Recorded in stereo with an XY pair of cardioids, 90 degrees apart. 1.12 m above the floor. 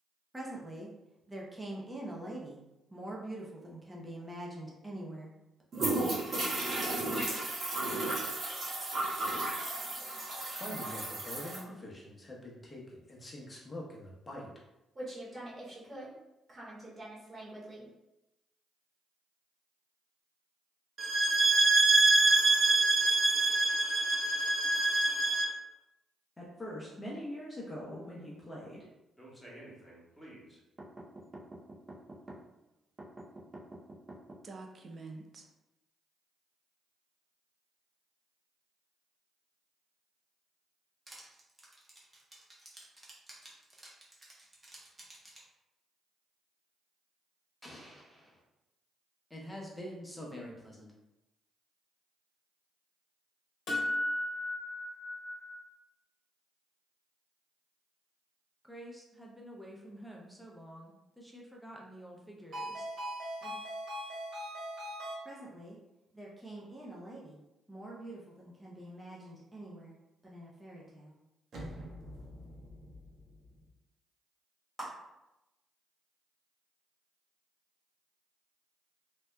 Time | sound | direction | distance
0.3 | a woman speaking | 10° right | 0.7 m
5.7 | a toilet flushing | 45° right | 1.5 m
10.6 | a man speaking | 25° left | 0.9 m
14.9 | a woman speaking | 25° right | 1.6 m
21.0 | a violin | 45° right | 0.6 m
26.4 | a woman speaking | 25° left | 0.7 m
29.2 | a man speaking | 5° left | 1.3 m
30.8 | knocking | 25° right | 0.6 m
34.4 | a woman speaking | 40° right | 0.5 m
41.1 | crushing | 20° right | 1.0 m
47.6 | an explosion | 10° left | 0.9 m
49.3 | a man speaking | 15° left | 0.8 m
53.7 | a guitar | 70° left | 1.1 m
58.6 | a woman speaking | straight ahead | 0.6 m
62.5 | a ringtone | 65° right | 1.7 m
65.2 | a woman speaking | 5° right | 0.7 m
71.5 | an explosion | 55° right | 1.0 m
74.8 | a clap | 5° left | 1.8 m